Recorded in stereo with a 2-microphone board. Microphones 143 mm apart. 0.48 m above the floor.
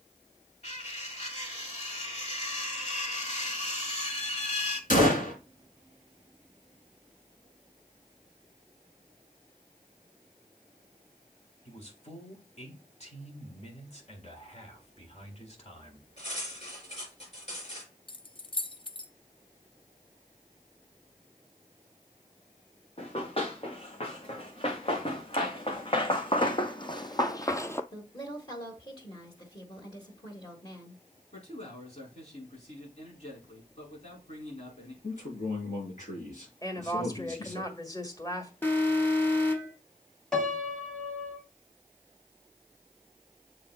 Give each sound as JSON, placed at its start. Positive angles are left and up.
{"t": 0.6, "sound": "cutlery clinking", "side_deg": 55, "distance_m": 1.4}
{"t": 4.9, "sound": "a gunshot", "side_deg": 75, "distance_m": 2.0}
{"t": 11.7, "sound": "a man speaking", "side_deg": 50, "distance_m": 1.9}
{"t": 16.2, "sound": "cutlery clinking", "side_deg": 50, "distance_m": 5.0}
{"t": 18.1, "sound": "keys jangling", "side_deg": 35, "distance_m": 0.5}
{"t": 23.0, "sound": "running footsteps", "side_deg": 45, "distance_m": 3.0}
{"t": 27.9, "sound": "a woman speaking", "side_deg": 35, "distance_m": 1.5}
{"t": 31.3, "sound": "a man speaking", "side_deg": 50, "distance_m": 5.0}
{"t": 35.0, "sound": "a man speaking", "side_deg": 55, "distance_m": 6.0}
{"t": 36.6, "sound": "a woman speaking", "side_deg": 25, "distance_m": 1.5}
{"t": 38.6, "sound": "an alarm", "side_deg": 15, "distance_m": 1.4}
{"t": 40.3, "sound": "a piano", "side_deg": 0, "distance_m": 1.7}